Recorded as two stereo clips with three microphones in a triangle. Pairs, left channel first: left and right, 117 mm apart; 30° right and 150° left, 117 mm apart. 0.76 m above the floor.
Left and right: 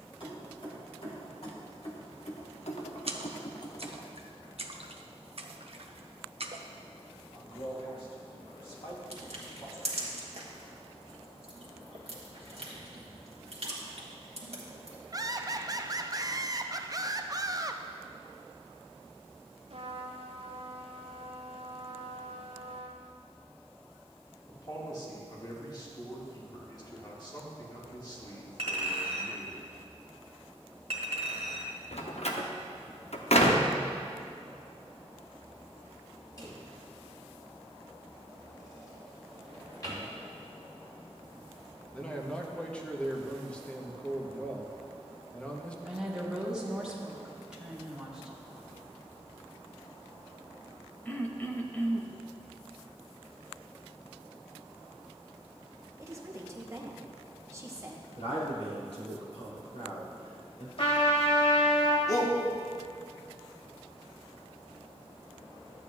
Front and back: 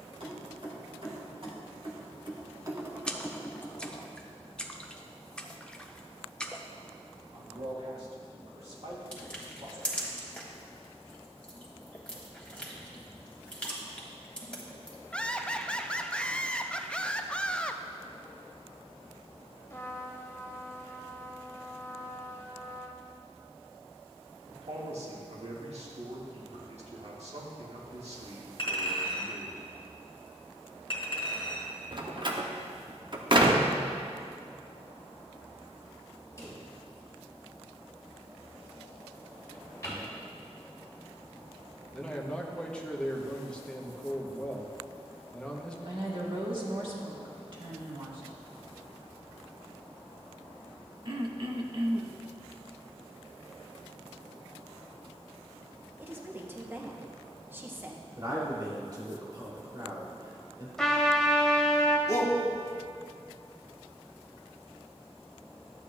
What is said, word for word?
Policy of every storekeeper is to have something up his sleeve for Then I am not quite sure they are going to stand the cold well. And on this I neither rose nor spoke, turned and watched him. She said. But I began to look upon the crowd. Whoa!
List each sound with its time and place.
0.2 s keys jangling: 125° left, 2.5 m; by 4.1 s 15° left, 0.8 m
3.1 s a splash: 110° right, 0.6 m
7.3 s a man speaking: 125° left, 2 m
9.1 s crushing: 110° right, 1.4 m
15.1 s laughter: 105° right, 0.5 m
19.7 s a trumpet: 95° right, 0.8 m
24.5 s a man speaking: 140° left, 1.7 m
28.6 s a clink: 75° right, 1.6 m
31.9 s a door slam: 105° left, 0.7 m
36.4 s a drawer: 35° left, 2.5 m
41.9 s a man speaking: 35° left, 0.8 m
45.9 s a woman speaking: 170° right, 1.7 m
51.0 s throat clearing: 155° left, 0.6 m
56.0 s a woman speaking: 145° right, 0.9 m
58.2 s a man speaking: 100° left, 2.5 m
60.8 s a trumpet: 55° left, 1.1 m
62.1 s a shout: 35° left, 1.2 m